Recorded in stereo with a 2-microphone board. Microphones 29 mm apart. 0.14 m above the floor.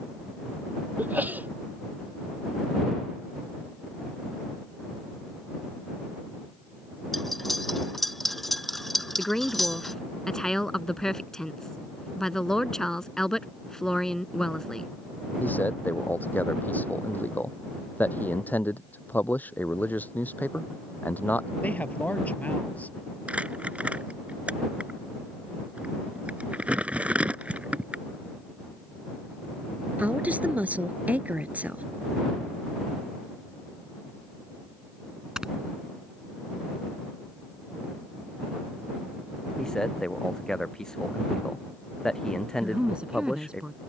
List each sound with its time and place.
1.0 s a sneeze: 70° right (ahead or behind)
7.1 s cutlery clinking: centre (ahead or behind)
9.2 s a woman speaking: 20° left (ahead or behind)
15.4 s a man speaking: 70° left (ahead or behind)
21.6 s a woman speaking: 55° left (ahead or behind)
23.3 s crumpling: 50° right (ahead or behind)
30.0 s a woman speaking: 55° right (ahead or behind)
35.4 s snoring: 25° right (ahead or behind)
39.6 s a man speaking: 15° left (ahead or behind)
42.6 s a woman speaking: 35° right (ahead or behind)